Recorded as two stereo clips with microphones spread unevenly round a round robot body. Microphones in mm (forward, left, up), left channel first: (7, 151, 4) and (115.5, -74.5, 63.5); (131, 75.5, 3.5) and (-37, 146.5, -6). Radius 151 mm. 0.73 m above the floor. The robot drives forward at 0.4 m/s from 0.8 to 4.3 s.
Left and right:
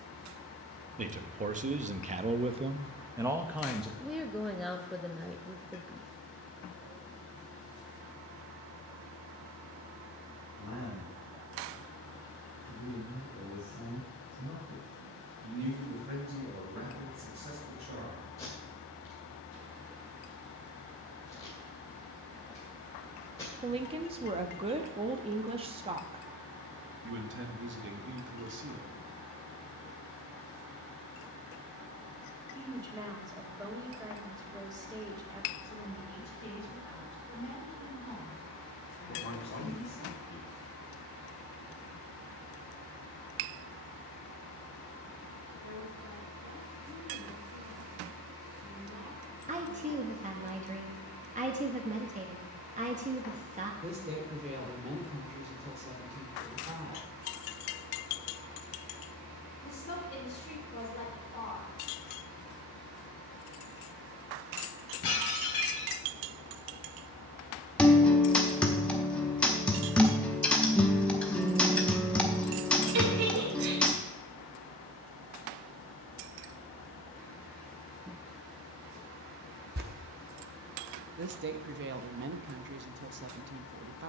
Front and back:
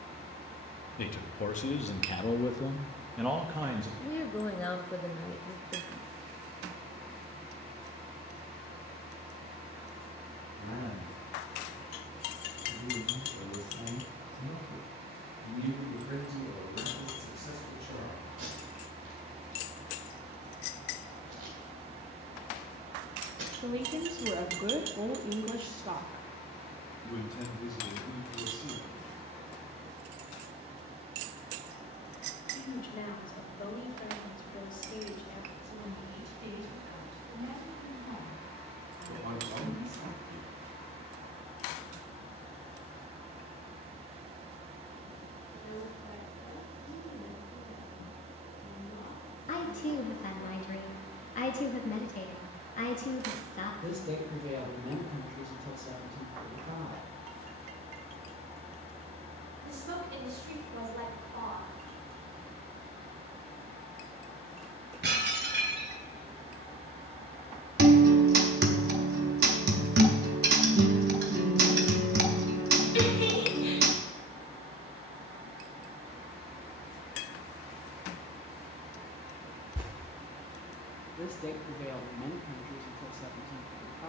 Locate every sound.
1.0 s a man speaking: straight ahead, 1.0 m; by 3.9 s 175° right, 0.7 m
4.0 s a woman speaking: 40° left, 0.8 m; by 6.1 s 55° left, 0.8 m
10.6 s a man speaking: straight behind, 3.5 m
15.4 s a man speaking: 125° right, 5 m
18.4 s tape being pulled: 165° right, 1.7 m
23.6 s a woman speaking: 140° right, 0.6 m
27.0 s a man speaking: 90° right, 1.2 m
32.5 s a woman speaking: 15° left, 1.8 m
35.6 s a woman speaking: straight behind, 4 m
39.1 s a man speaking: 150° left, 2 m
45.6 s a woman speaking: 100° right, 3 m
49.5 s a woman speaking: straight ahead, 1.3 m
53.8 s a woman speaking: 135° right, 1.8 m
59.6 s a woman speaking: 175° left, 2.5 m
65.0 s dishes clattering: 145° left, 3 m
67.8 s a guitar: 165° right, 0.6 m
72.9 s a giggle: 45° right, 3.5 m
79.8 s tearing paper: 125° right, 0.7 m
81.2 s a woman speaking: 105° right, 0.6 m